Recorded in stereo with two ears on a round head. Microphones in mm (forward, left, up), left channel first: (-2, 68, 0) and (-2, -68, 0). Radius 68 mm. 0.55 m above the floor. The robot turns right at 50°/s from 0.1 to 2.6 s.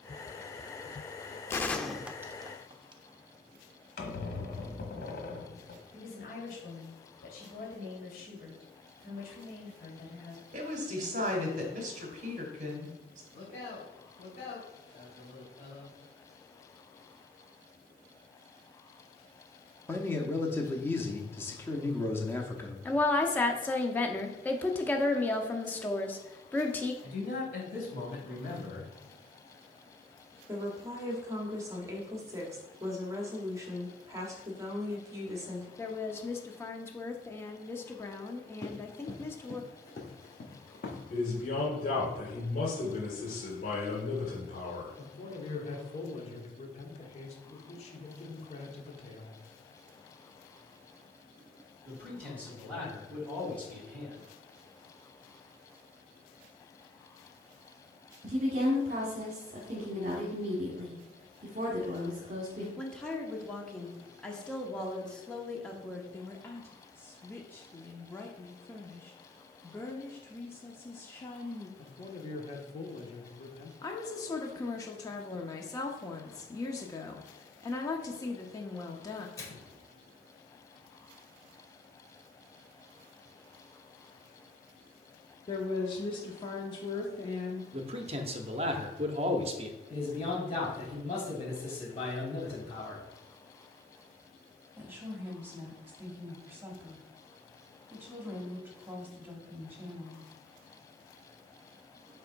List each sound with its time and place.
1.5 s a gunshot: 20° left (ahead or behind), 0.6 m; by 3.0 s 35° right (ahead or behind), 0.6 m
4.0 s a squeak: 75° left (ahead or behind), 1.2 m
5.9 s a woman speaking: 60° left (ahead or behind), 2.5 m
10.5 s a woman speaking: 50° right (ahead or behind), 1.6 m
13.3 s a man speaking: 55° left (ahead or behind), 3 m
19.9 s a man speaking: 15° left (ahead or behind), 0.8 m
22.9 s a woman speaking: 15° left (ahead or behind), 0.7 m
27.0 s a man speaking: 60° left (ahead or behind), 3 m
30.5 s a woman speaking: 20° right (ahead or behind), 1.3 m
35.8 s a woman speaking: 15° left (ahead or behind), 0.7 m
38.6 s running footsteps: 25° left (ahead or behind), 2.5 m; by 41.0 s 65° left (ahead or behind), 3 m
41.1 s a man speaking: 55° left (ahead or behind), 1.9 m
45.0 s a man speaking: 45° left (ahead or behind), 1.6 m
51.8 s a man speaking: 10° left (ahead or behind), 3 m
58.2 s a woman speaking: 50° right (ahead or behind), 1.4 m
62.8 s a woman speaking: 5° left (ahead or behind), 1.2 m
66.1 s a woman speaking: 15° left (ahead or behind), 0.7 m
71.8 s a man speaking: 40° left (ahead or behind), 0.9 m
73.8 s a woman speaking: 25° left (ahead or behind), 0.7 m
79.4 s a microwave: 20° left (ahead or behind), 1.5 m
85.5 s a woman speaking: 30° left (ahead or behind), 0.8 m
87.7 s a man speaking: 40° right (ahead or behind), 0.8 m
89.9 s a man speaking: 35° left (ahead or behind), 2.5 m
94.8 s a woman speaking: 15° right (ahead or behind), 1.2 m